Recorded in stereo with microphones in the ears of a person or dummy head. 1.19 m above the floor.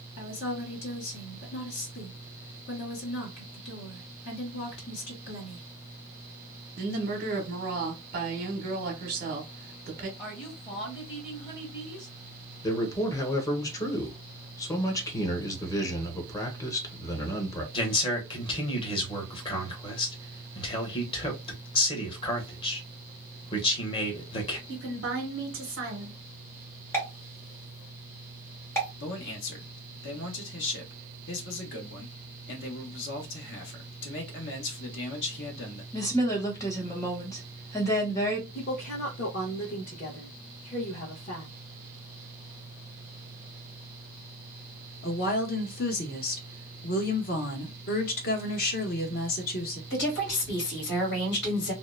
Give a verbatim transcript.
I was already dozing, but not asleep, when there was a knock at the door, and in walked Mister Glennie. Then the murder of Marat by a young girl like herself. The pe- Are you fond of eating honeybees? The report, however, was true. So much keener is the vision of a practiced than an unpracticed. Genseric continued his work of conquest until he took the city of Carthage, which he made the... Ca- you can bind me to silence. Bowen answered. They wanted his ship. His was a good one, and they were resolved to have her, to make amends for the damage he had done them. Miss Miller looked at him a moment, and then very... People cannot go on living together. Here you have a fact. A wild enthusiast, William Vaughan, urged Governor Shirley of Massachusetts. The different species are arranged in zip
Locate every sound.
0.2 s a woman speaking: 85° left, 1.9 m
6.8 s a woman speaking: 40° right (ahead or behind), 0.9 m
10.2 s a woman speaking: 35° left (ahead or behind), 1.2 m
12.6 s a man speaking: 20° left (ahead or behind), 0.9 m
17.7 s a man speaking: 35° left (ahead or behind), 1.0 m
24.7 s a woman speaking: 60° right (ahead or behind), 0.9 m
26.9 s a pop: 15° left (ahead or behind), 0.7 m
29.0 s a man speaking: 70° left (ahead or behind), 1.0 m
35.9 s a woman speaking: 20° left (ahead or behind), 0.8 m
38.5 s a woman speaking: 55° left (ahead or behind), 1.0 m
45.0 s a woman speaking: 55° left (ahead or behind), 1.0 m
49.9 s a woman speaking: 65° left (ahead or behind), 1.7 m